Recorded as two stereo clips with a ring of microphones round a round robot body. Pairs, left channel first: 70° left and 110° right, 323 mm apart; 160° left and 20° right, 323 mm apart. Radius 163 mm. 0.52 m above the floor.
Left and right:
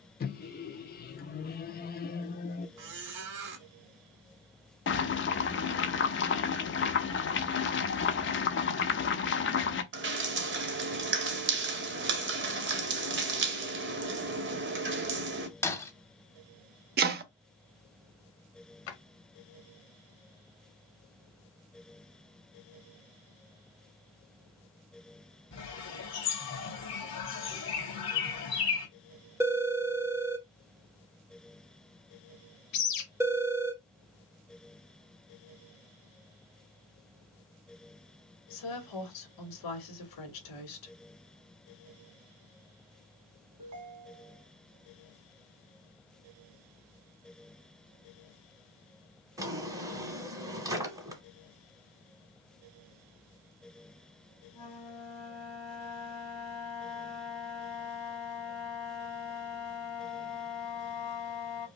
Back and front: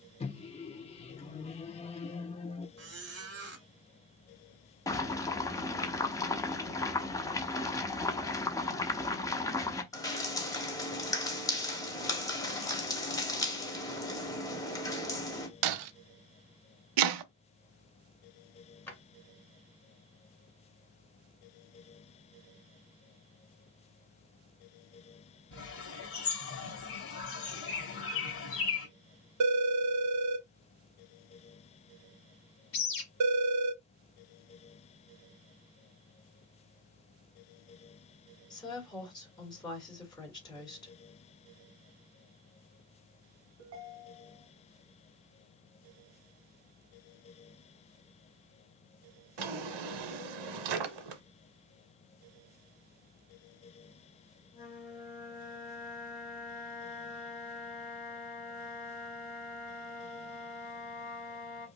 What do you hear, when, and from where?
0.2 s a microwave: 100° left, 0.5 m
2.8 s a squeak: 80° right, 1.5 m
4.9 s boiling: 85° left, 0.8 m
9.9 s dripping: 130° right, 1.4 m
15.6 s breaking glass: 15° right, 0.6 m
17.0 s chopping: 50° right, 0.6 m
18.9 s a drawer: 75° left, 1.5 m
25.5 s a bird: 110° left, 1.9 m
29.4 s a phone ringing: 35° right, 1.0 m
32.7 s a bird: 105° left, 1.7 m
38.5 s a woman speaking: 80° left, 2.5 m
43.6 s a ringtone: 70° right, 1.9 m
49.4 s a drawer: 35° right, 0.9 m
54.5 s a flute: 90° left, 2.5 m